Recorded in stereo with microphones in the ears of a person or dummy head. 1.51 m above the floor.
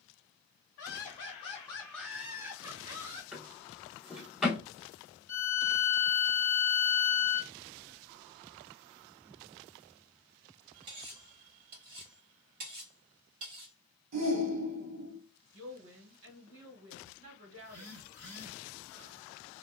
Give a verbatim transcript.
You'll win, and we'll win. Never doubt it.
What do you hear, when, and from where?
0.8 s laughter: 55° left (ahead or behind), 0.9 m; by 3.2 s 30° right (ahead or behind), 1.2 m
3.3 s a drawer: centre (ahead or behind), 1.1 m
5.3 s a violin: 10° left (ahead or behind), 0.5 m
10.9 s cutlery clinking: 40° right (ahead or behind), 1.1 m
14.1 s a shout: 85° right, 1.1 m
15.5 s a woman speaking: 65° right (ahead or behind), 1.2 m
17.6 s a phone buzzing: 10° right (ahead or behind), 1.7 m